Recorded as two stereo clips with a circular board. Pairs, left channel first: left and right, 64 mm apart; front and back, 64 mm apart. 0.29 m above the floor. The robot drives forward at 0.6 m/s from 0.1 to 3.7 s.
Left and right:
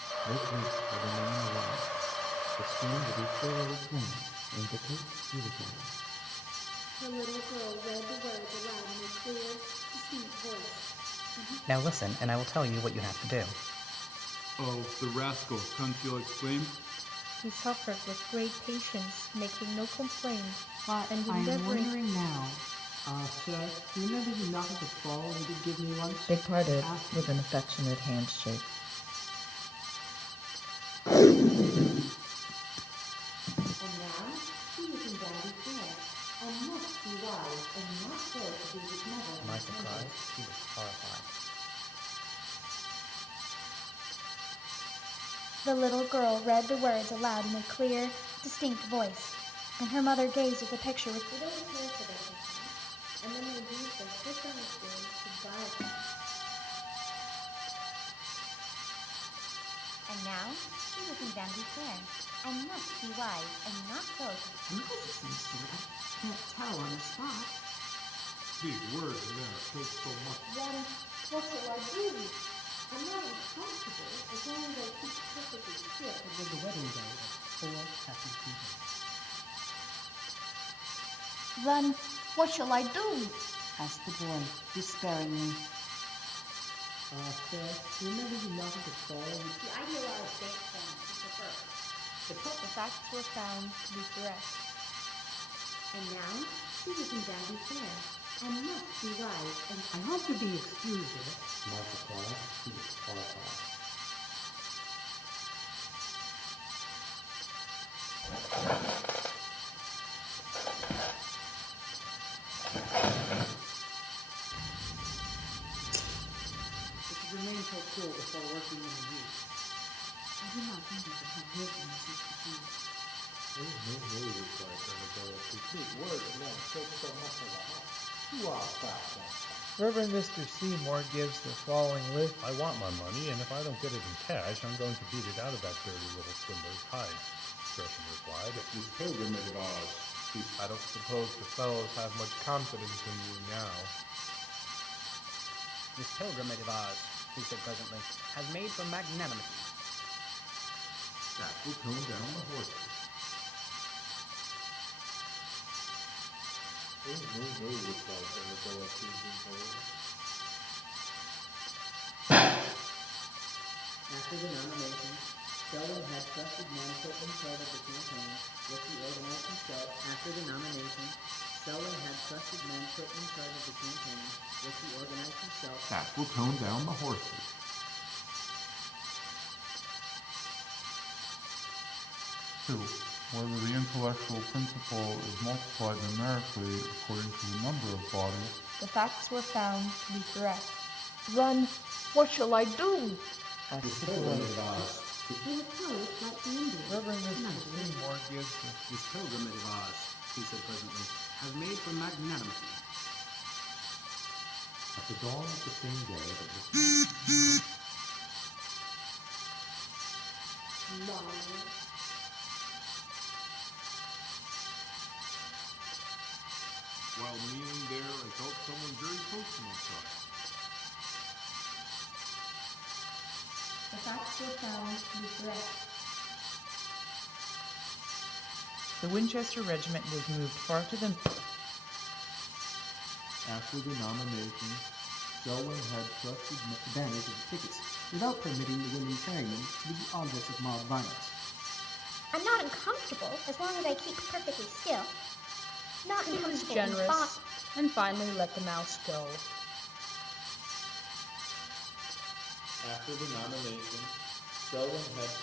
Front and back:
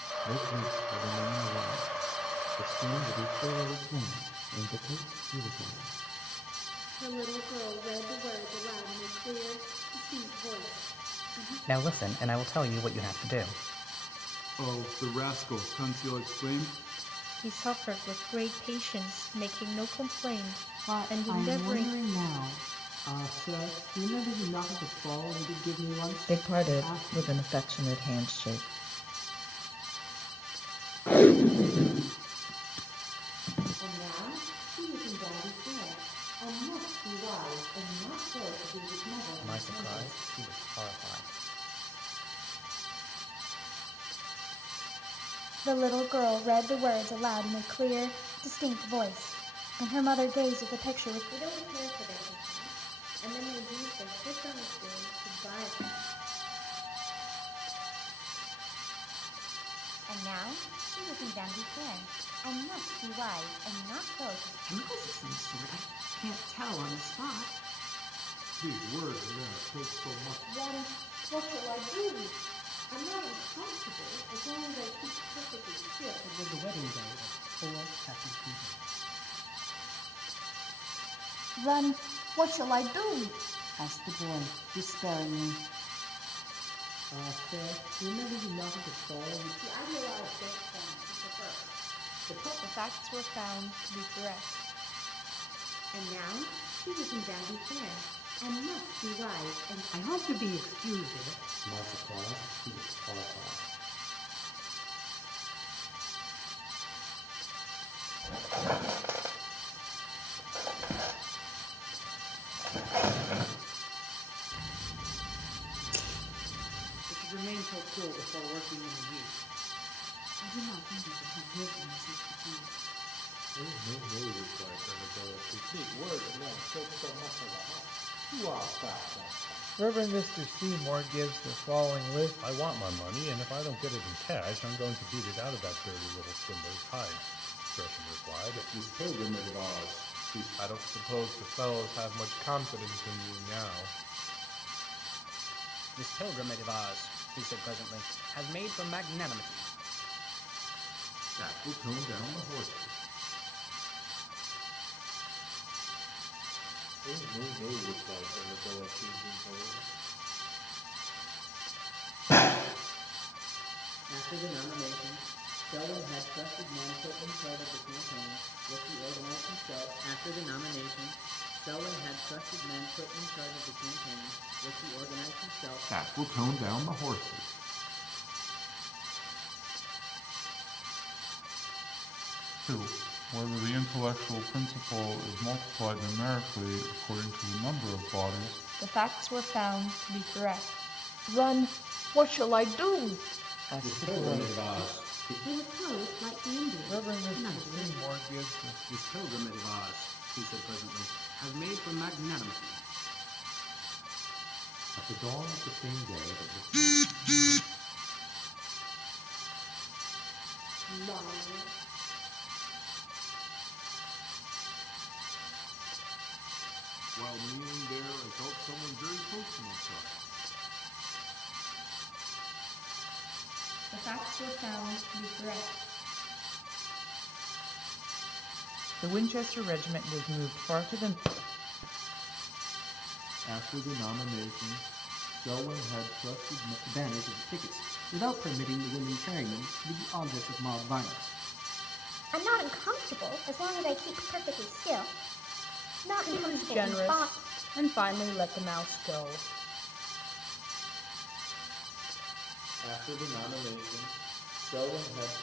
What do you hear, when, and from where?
0.2 s a man speaking: straight ahead, 10 m
7.0 s a woman speaking: 65° left, 5.5 m
11.7 s a man speaking: 15° right, 1.0 m
14.6 s a man speaking: 25° left, 2 m
17.4 s a woman speaking: 100° right, 1.0 m
20.9 s a woman speaking: 175° right, 2 m
23.1 s a man speaking: 15° left, 3 m
26.3 s a woman speaking: 50° right, 1.0 m
31.1 s tape being pulled: 60° left, 1.0 m
33.8 s a woman speaking: 160° left, 10 m
39.4 s a man speaking: 65° left, 1.7 m
45.6 s a woman speaking: 170° left, 1.5 m
51.3 s a woman speaking: 105° right, 6.5 m
55.8 s a guitar: 170° left, 2.5 m
60.1 s a woman speaking: 150° left, 1.9 m
64.7 s a woman speaking: 90° left, 3.5 m
68.6 s a man speaking: 170° right, 2.5 m
70.5 s a woman speaking: 65° right, 8.5 m
72.9 s a woman speaking: 120° right, 7 m
76.2 s a man speaking: 75° right, 1.8 m
81.6 s a woman speaking: straight behind, 1.6 m
87.1 s a man speaking: 135° right, 4 m
89.6 s a woman speaking: 170° right, 7 m
92.6 s a woman speaking: 85° right, 1.3 m
95.9 s a woman speaking: 120° left, 4.5 m
99.9 s a man speaking: 55° left, 3 m
101.7 s a man speaking: 35° right, 7.5 m
108.2 s a squeak: 145° left, 1.2 m
114.5 s scissors: 130° right, 7 m
117.1 s a man speaking: 120° left, 5.5 m
120.4 s a woman speaking: 30° left, 3.5 m
123.5 s a man speaking: 60° right, 4.5 m
125.7 s a man speaking: 125° left, 8 m
129.8 s a man speaking: 170° right, 0.9 m
132.4 s a man speaking: 155° right, 1.0 m
138.7 s a man speaking: 160° right, 6 m
140.6 s a man speaking: 110° right, 1.5 m
146.0 s a man speaking: 60° right, 1.0 m
151.4 s a man speaking: 125° left, 4 m
157.0 s a man speaking: 115° left, 6.5 m
162.3 s a snare drum: 30° right, 1.7 m
164.1 s a man speaking: 130° left, 4 m
170.0 s a man speaking: 60° right, 3.5 m
175.9 s a man speaking: 130° right, 2 m
182.7 s a man speaking: 90° right, 2 m
188.8 s a woman speaking: 95° right, 1.7 m
191.3 s a woman speaking: 50° left, 1.0 m
193.8 s a man speaking: 110° right, 8.5 m
195.4 s a woman speaking: 95° right, 3.5 m
196.9 s a man speaking: 30° left, 1.8 m
198.9 s a man speaking: 130° left, 2.5 m
205.0 s a man speaking: 120° left, 2 m
206.7 s a phone buzzing: 80° right, 0.8 m
210.9 s a woman speaking: 75° right, 6.5 m
217.2 s a man speaking: 20° right, 2 m
223.9 s a woman speaking: 90° left, 6 m
229.0 s a woman speaking: 165° right, 1.0 m
231.2 s a rattle: 100° right, 0.7 m
233.4 s a man speaking: 135° left, 1.7 m
236.9 s a man speaking: 110° left, 1.9 m
242.3 s a woman speaking: 165° left, 1.6 m
246.3 s a woman speaking: straight ahead, 1.3 m
252.8 s a man speaking: 160° left, 6.5 m